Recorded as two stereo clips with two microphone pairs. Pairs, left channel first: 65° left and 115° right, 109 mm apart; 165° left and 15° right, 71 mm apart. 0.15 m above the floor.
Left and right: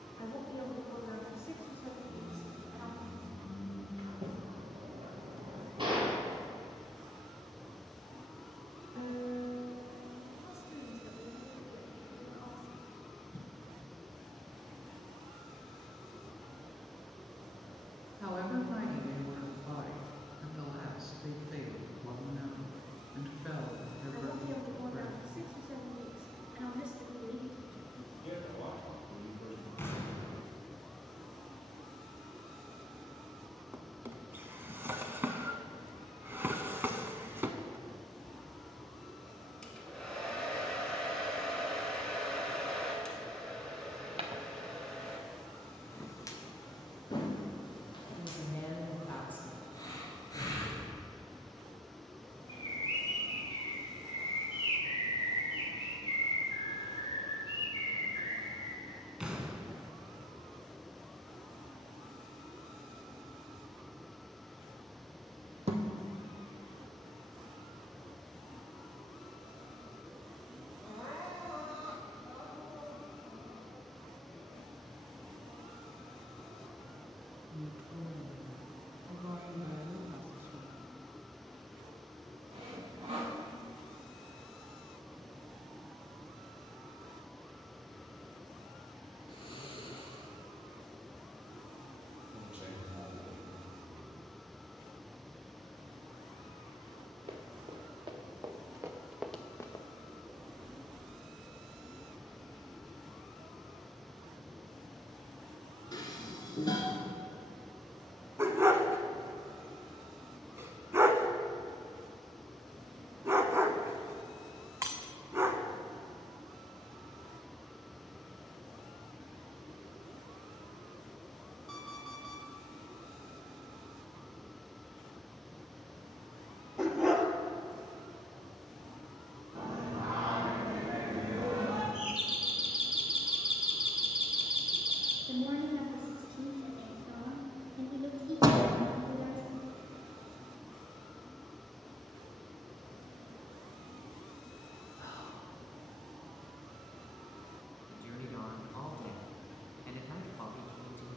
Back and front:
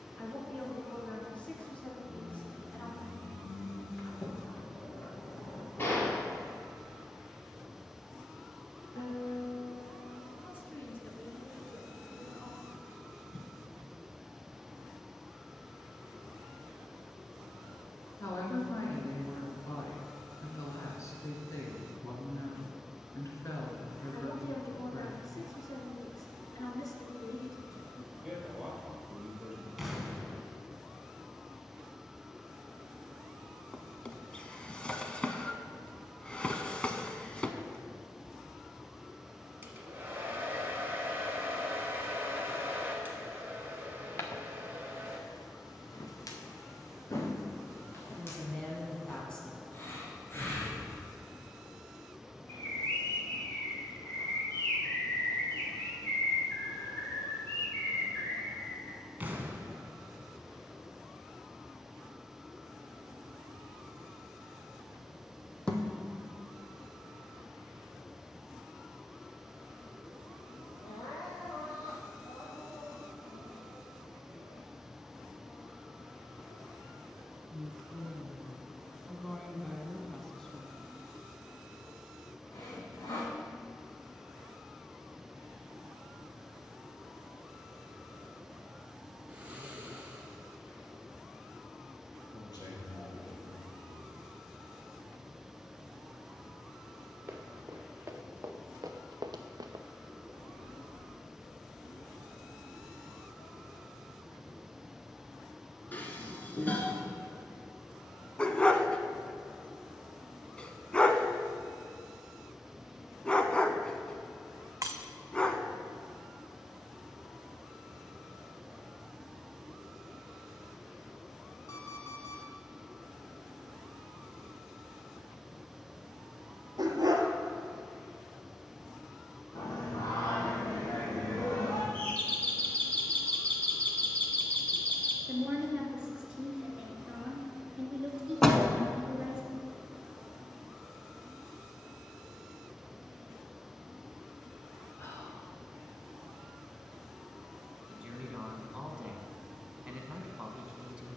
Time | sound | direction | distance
0.2 | a woman speaking | 90° left | 2 m
2.0 | a squeak | 130° left | 3.5 m
4.0 | a sliding door | 140° right | 2 m
5.8 | a gunshot | 150° right | 3.5 m
8.9 | a guitar | 175° left | 3.5 m
10.4 | a woman speaking | 120° left | 1.6 m
13.3 | a cough | 100° left | 1.1 m
18.2 | a woman speaking | 160° left | 2.5 m
24.1 | a woman speaking | 170° left | 1.8 m
27.9 | a man speaking | 70° left | 3.5 m
29.8 | an explosion | 65° left | 1.2 m
33.7 | a drawer | 145° right | 0.7 m
39.6 | a hair dryer | 10° right | 1.2 m
44.2 | footsteps | 145° right | 1.1 m
48.2 | a woman speaking | 110° left | 1.6 m
49.7 | breathing | 115° left | 2.5 m
52.5 | a bird | 105° left | 2.5 m
59.2 | an explosion | 40° right | 0.8 m
65.7 | a thud | 120° right | 1.3 m
70.8 | crying | 150° left | 3 m
77.5 | a woman speaking | 125° right | 1.1 m
82.5 | sawing | 150° right | 2.5 m
89.3 | snoring | 50° left | 1.1 m
92.3 | a man speaking | 170° left | 3.5 m
97.3 | running footsteps | 80° right | 2.5 m
100.1 | a child speaking | 175° right | 3 m
105.9 | dishes clattering | 105° left | 1.3 m
108.4 | a dog barking | 140° right | 0.6 m
114.8 | breaking glass | 55° right | 0.6 m
121.7 | an alarm clock | 155° left | 1.1 m
126.8 | a dog barking | 30° right | 1.0 m
129.6 | singing | 170° right | 3.5 m
131.9 | a doorbell | straight behind | 1.5 m
135.3 | a woman speaking | 90° right | 2.5 m
138.4 | a door slam | 115° right | 0.9 m
145.0 | whispering | 125° left | 2.5 m
147.9 | a man speaking | 30° left | 1.1 m